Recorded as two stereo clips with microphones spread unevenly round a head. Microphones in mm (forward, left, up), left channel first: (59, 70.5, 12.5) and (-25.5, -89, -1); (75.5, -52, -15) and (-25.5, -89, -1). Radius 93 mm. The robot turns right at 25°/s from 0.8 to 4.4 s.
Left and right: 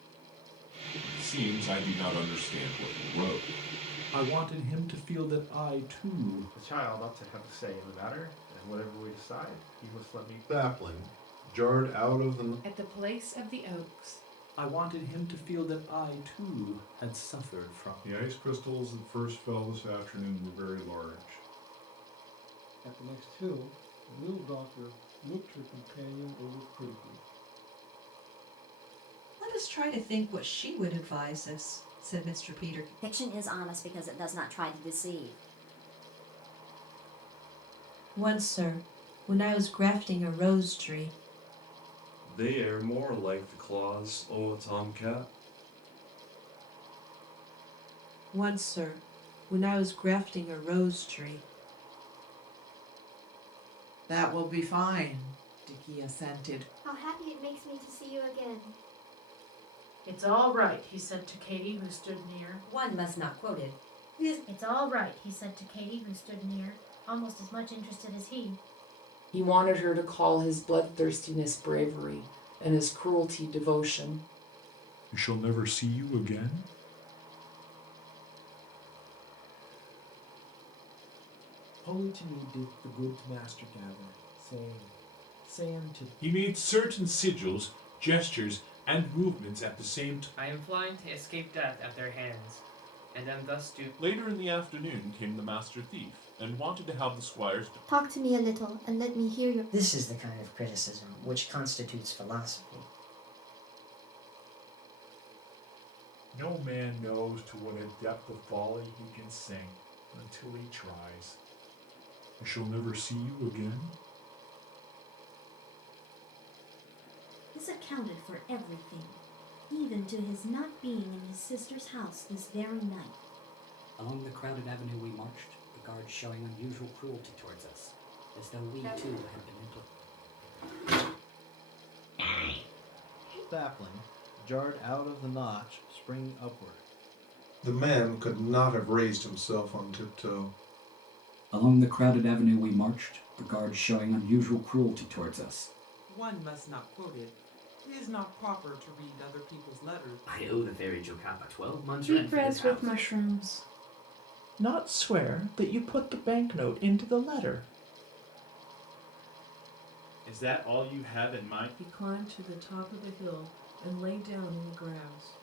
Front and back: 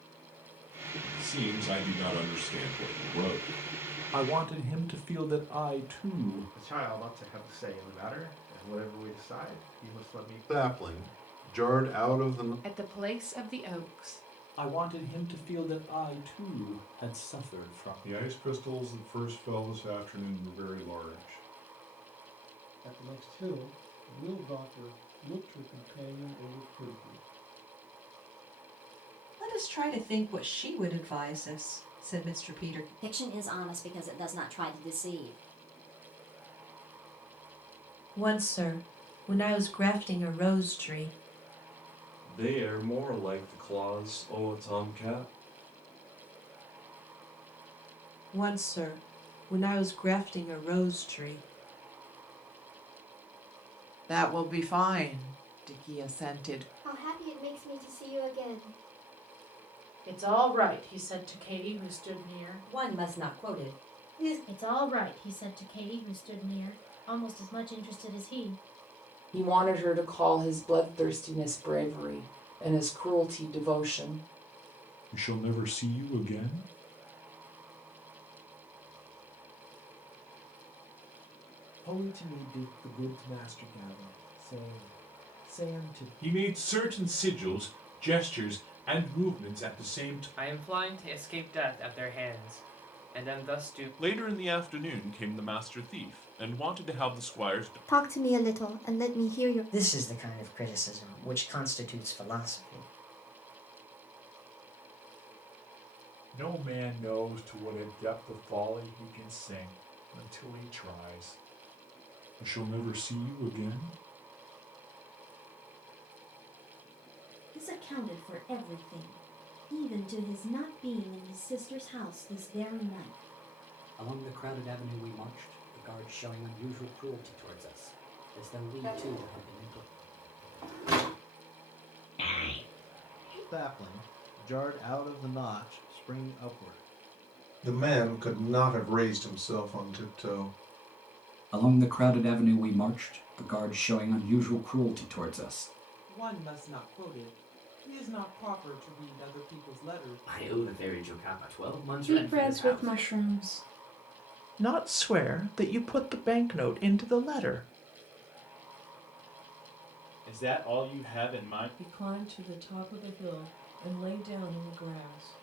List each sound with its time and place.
1.0 s a man speaking: 150° left, 1.5 m; by 3.5 s 150° right, 1.5 m
4.1 s a man speaking: 95° right, 0.7 m; by 6.5 s 85° right, 0.7 m
6.5 s a man speaking: 110° left, 0.6 m
10.5 s a man speaking: 75° right, 1.2 m
12.6 s a woman speaking: 75° right, 0.9 m
14.6 s a man speaking: 25° left, 0.7 m
18.0 s a man speaking: 145° right, 1.0 m
22.8 s a man speaking: 150° right, 1.3 m
29.4 s a woman speaking: 80° right, 1.6 m
33.0 s a woman speaking: 175° left, 0.6 m
38.2 s a woman speaking: 45° right, 1.1 m
42.2 s a man speaking: 95° left, 1.0 m
48.3 s a woman speaking: 45° right, 0.9 m
54.1 s a woman speaking: 80° right, 0.9 m
56.8 s a woman speaking: 120° right, 1.4 m
60.1 s a woman speaking: 130° right, 1.2 m
62.7 s a woman speaking: 110° left, 0.9 m
64.5 s a woman speaking: 20° right, 0.9 m
69.3 s a woman speaking: 120° left, 1.0 m
75.1 s a man speaking: 35° left, 0.5 m
81.8 s a man speaking: 35° left, 0.7 m
86.2 s a man speaking: 110° left, 1.1 m
90.4 s a man speaking: 80° right, 1.1 m
94.0 s a man speaking: 60° right, 0.7 m
97.9 s a woman speaking: 45° right, 0.6 m
99.7 s a man speaking: 45° right, 1.0 m
106.3 s a man speaking: 135° right, 1.3 m
112.4 s a man speaking: 120° right, 0.9 m
117.5 s a woman speaking: 90° left, 0.6 m
124.0 s a man speaking: 120° left, 0.8 m
128.8 s a drawer: 125° right, 1.1 m
132.2 s a child speaking: 10° left, 0.6 m
133.5 s a man speaking: 5° left, 0.6 m
137.6 s a man speaking: 110° left, 1.1 m
141.5 s a man speaking: 65° right, 1.7 m
146.1 s a woman speaking: 70° left, 0.7 m
150.3 s a man speaking: 25° left, 0.9 m
152.1 s a woman speaking: 145° right, 0.6 m
154.6 s a woman speaking: 65° right, 0.6 m
160.3 s a man speaking: 20° left, 0.8 m
161.8 s a woman speaking: 130° right, 1.5 m